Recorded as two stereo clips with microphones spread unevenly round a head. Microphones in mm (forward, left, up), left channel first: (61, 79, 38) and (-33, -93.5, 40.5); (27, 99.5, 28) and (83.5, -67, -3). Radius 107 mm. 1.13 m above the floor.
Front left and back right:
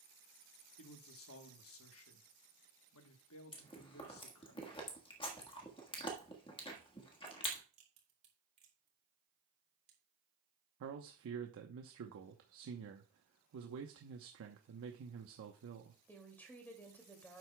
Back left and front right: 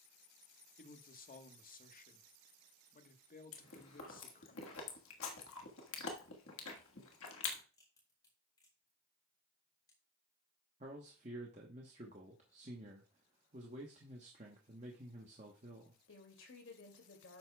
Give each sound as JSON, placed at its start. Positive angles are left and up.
{"t": 0.8, "sound": "a man speaking", "azimuth_deg": 65, "distance_m": 1.2}
{"t": 3.5, "sound": "chewing", "azimuth_deg": 130, "distance_m": 1.4}
{"t": 7.7, "sound": "a crack", "azimuth_deg": 180, "distance_m": 2.5}
{"t": 10.8, "sound": "a man speaking", "azimuth_deg": -125, "distance_m": 0.9}
{"t": 16.1, "sound": "a woman speaking", "azimuth_deg": 145, "distance_m": 2.5}